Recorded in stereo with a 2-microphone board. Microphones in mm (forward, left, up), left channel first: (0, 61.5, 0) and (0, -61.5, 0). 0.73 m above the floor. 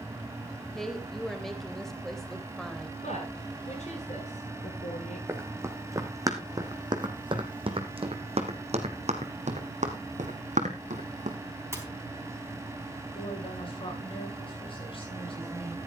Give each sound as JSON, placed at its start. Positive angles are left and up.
{"t": 0.8, "sound": "a woman speaking", "side_deg": 5, "distance_m": 3.0}
{"t": 3.0, "sound": "a woman speaking", "side_deg": 70, "distance_m": 7.5}
{"t": 5.3, "sound": "running footsteps", "side_deg": -20, "distance_m": 2.5}
{"t": 11.7, "sound": "a splash", "side_deg": -25, "distance_m": 4.0}
{"t": 13.1, "sound": "a woman speaking", "side_deg": 45, "distance_m": 10.0}